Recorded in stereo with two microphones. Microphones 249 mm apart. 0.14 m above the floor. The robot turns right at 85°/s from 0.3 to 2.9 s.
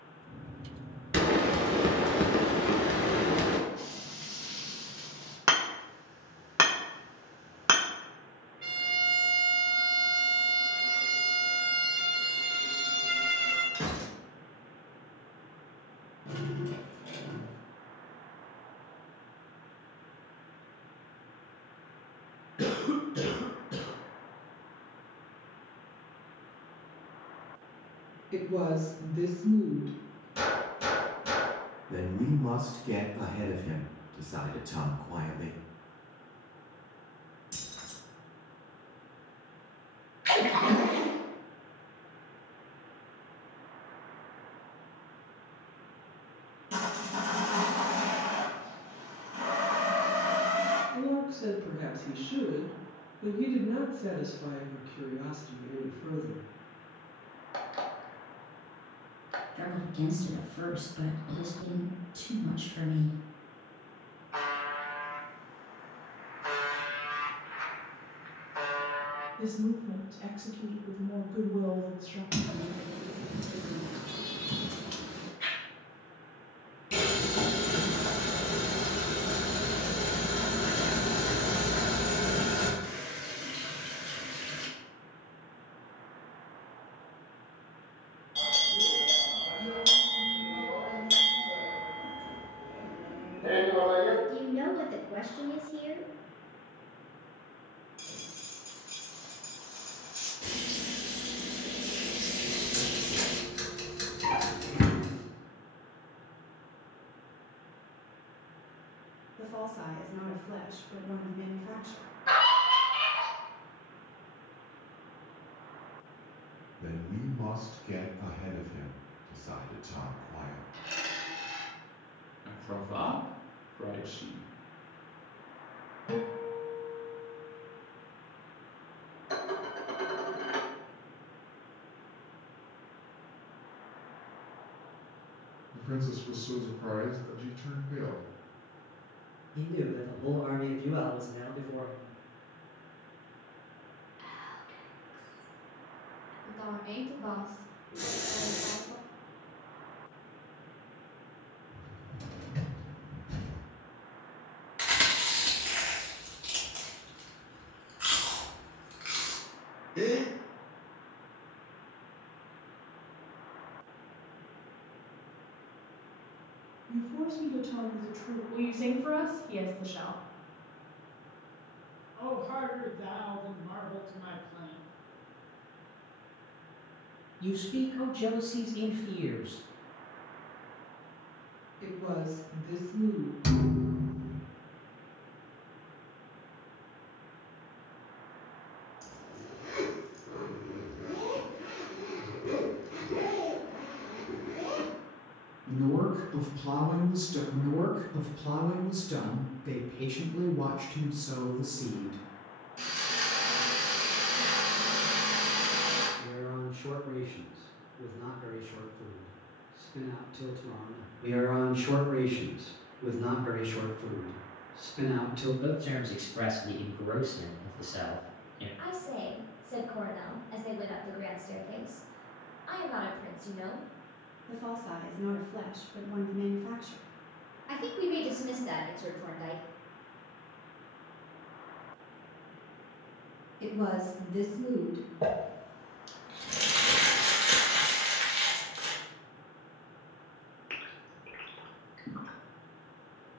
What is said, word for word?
It was this mood. Then we must get ahead of him, decided Tom quietly. The lark said perhaps he should, but he did not satisfy her curiosity any further. I felt against it at first, but it is getting too much for me. This movement, executed with more goodwill than structure, Do you know what the question is here? The false eye is not of flesh, but one of manufacture. Then we must get ahead of him, decided Tom quietly. From what? Cried she. The princess was so surprised that she turned pale. He knew that the whole army of Yuel was now before him. With our eight of us, and also You force me to tell you the truth. Will you sing for us? Yes, the shell. Oh, harder thou than marble to my plain. You speak, O jealousies and fears. It was this mood. When the work of plowing was done, when the work of plowing was done, they patiently watched him sow the seed. We are on short rations, with not very short food. Spin out till tomorrow night. We are on short rations, with not very short food. Spin out till... Both terms express the engrossment of the South. I say, said Coronel, as they went up the grand staircase. I am not a prince, you know. The false eye is not of flesh, but one of manufacture. I think we may dismiss that, answered Thorndyke. It was this mood.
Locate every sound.
1.1 s a pop: 85° right, 0.7 m; by 3.6 s 65° left, 0.7 m
3.8 s frying: 15° left (ahead or behind), 1.4 m
5.5 s hammering: 10° right (ahead or behind), 0.5 m
8.6 s a violin: 50° right (ahead or behind), 1.5 m
13.7 s a gunshot: 10° right (ahead or behind), 0.6 m
16.2 s dripping: 10° right (ahead or behind), 1.6 m
22.6 s a cough: 15° left (ahead or behind), 1.6 m
28.3 s a woman speaking: 40° right (ahead or behind), 2.0 m
30.4 s a gunshot: 25° right (ahead or behind), 1.4 m
31.9 s a man speaking: 20° right (ahead or behind), 1.7 m
37.5 s keys jangling: 35° right (ahead or behind), 1.2 m
40.2 s a splash: 40° right (ahead or behind), 0.8 m
46.7 s sawing: 35° right (ahead or behind), 1.2 m
50.9 s a woman speaking: 25° right (ahead or behind), 1.1 m
57.5 s an alarm clock: 20° right (ahead or behind), 0.6 m
59.5 s a woman speaking: 20° right (ahead or behind), 1.8 m
64.3 s a buzzer: 15° right (ahead or behind), 0.6 m
69.4 s a woman speaking: 20° right (ahead or behind), 1.4 m
72.3 s footsteps: 10° right (ahead or behind), 0.9 m; by 75.3 s 60° right (ahead or behind), 1.0 m
75.4 s a whoosh: 35° left (ahead or behind), 1.2 m
76.9 s boiling: 35° left (ahead or behind), 0.6 m
82.8 s a running tap: 30° left (ahead or behind), 1.3 m
88.3 s a bell: 30° right (ahead or behind), 1.2 m
94.3 s a woman speaking: 40° right (ahead or behind), 2.0 m
98.0 s a dropped coin: 10° right (ahead or behind), 1.1 m
100.4 s frying: 35° right (ahead or behind), 1.8 m
102.4 s ticking: 45° right (ahead or behind), 1.7 m
104.2 s a drawer: 50° left (ahead or behind), 0.9 m
109.4 s a woman speaking: 10° left (ahead or behind), 1.1 m
112.3 s a scream: 20° left (ahead or behind), 1.4 m
116.8 s a man speaking: 35° right (ahead or behind), 1.8 m
120.7 s a dropped coin: 55° right (ahead or behind), 1.5 m
122.5 s a man speaking: 5° right (ahead or behind), 1.0 m
126.1 s a guitar: 15° left (ahead or behind), 1.2 m
129.3 s dishes clattering: 55° right (ahead or behind), 1.2 m
135.7 s a man speaking: 5° left (ahead or behind), 1.6 m
139.5 s a man speaking: 30° right (ahead or behind), 1.8 m
144.2 s whispering: 30° right (ahead or behind), 1.2 m
146.4 s a woman speaking: 15° left (ahead or behind), 1.0 m
147.9 s a hiss: 65° left (ahead or behind), 0.6 m
151.7 s a cupboard door: 45° right (ahead or behind), 1.8 m
154.8 s chewing: 5° right (ahead or behind), 0.8 m
159.9 s a gasp: 20° right (ahead or behind), 1.7 m
166.9 s a woman speaking: 15° right (ahead or behind), 1.1 m
168.5 s a woman speaking: 5° right (ahead or behind), 1.2 m
172.2 s a man speaking: 20° right (ahead or behind), 1.1 m
177.4 s a man speaking: 20° left (ahead or behind), 1.8 m
181.8 s a woman speaking: 40° right (ahead or behind), 1.7 m
183.4 s a thud: 45° right (ahead or behind), 1.4 m
189.0 s a zipper: 45° left (ahead or behind), 1.1 m
195.7 s a woman speaking: 40° right (ahead or behind), 1.4 m
197.5 s a woman speaking: 20° left (ahead or behind), 1.3 m
202.8 s sawing: 35° right (ahead or behind), 0.6 m
206.2 s a man speaking: 20° right (ahead or behind), 1.8 m
211.2 s a man speaking: 5° right (ahead or behind), 1.5 m
215.6 s a man speaking: 20° right (ahead or behind), 1.8 m
218.8 s a woman speaking: 20° left (ahead or behind), 1.1 m
224.5 s a woman speaking: 30° right (ahead or behind), 1.1 m
227.7 s a woman speaking: 10° right (ahead or behind), 1.9 m
233.6 s a woman speaking: 25° right (ahead or behind), 1.1 m
235.2 s crumpling: 25° right (ahead or behind), 0.6 m
240.7 s a gasp: 10° left (ahead or behind), 0.8 m